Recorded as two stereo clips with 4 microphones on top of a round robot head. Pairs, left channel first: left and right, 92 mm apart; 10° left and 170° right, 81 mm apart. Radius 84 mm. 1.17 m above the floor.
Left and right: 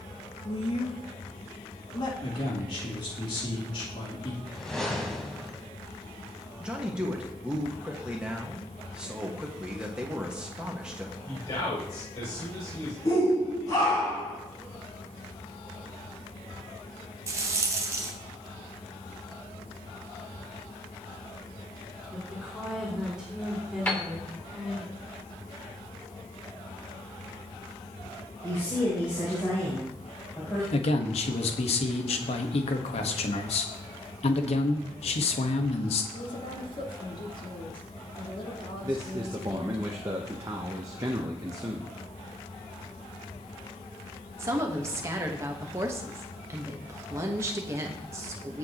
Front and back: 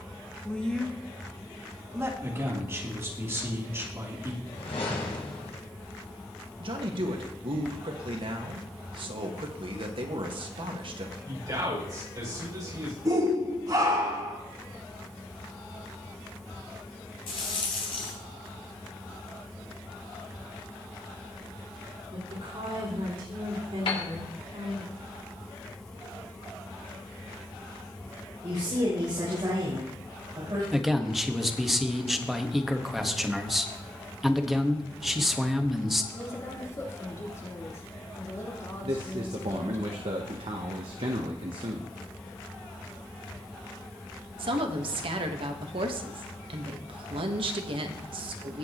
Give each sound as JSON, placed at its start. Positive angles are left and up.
{"t": 0.5, "sound": "a woman speaking", "azimuth_deg": 85, "distance_m": 2.0}
{"t": 2.2, "sound": "a man speaking", "azimuth_deg": 130, "distance_m": 3.0}
{"t": 4.5, "sound": "a whoosh", "azimuth_deg": 5, "distance_m": 2.0}
{"t": 6.6, "sound": "a man speaking", "azimuth_deg": -170, "distance_m": 1.6}
{"t": 11.3, "sound": "a man speaking", "azimuth_deg": 150, "distance_m": 7.5}
{"t": 13.1, "sound": "a shout", "azimuth_deg": 150, "distance_m": 4.0}
{"t": 17.3, "sound": "a rattle", "azimuth_deg": -35, "distance_m": 0.9}
{"t": 22.1, "sound": "a woman speaking", "azimuth_deg": -175, "distance_m": 5.0}
{"t": 23.9, "sound": "a piano", "azimuth_deg": 15, "distance_m": 3.0}
{"t": 28.4, "sound": "a woman speaking", "azimuth_deg": 155, "distance_m": 5.0}
{"t": 30.7, "sound": "a man speaking", "azimuth_deg": 105, "distance_m": 1.3}
{"t": 36.1, "sound": "a woman speaking", "azimuth_deg": 65, "distance_m": 4.0}
{"t": 38.8, "sound": "a man speaking", "azimuth_deg": -150, "distance_m": 0.9}
{"t": 44.4, "sound": "a woman speaking", "azimuth_deg": -155, "distance_m": 1.2}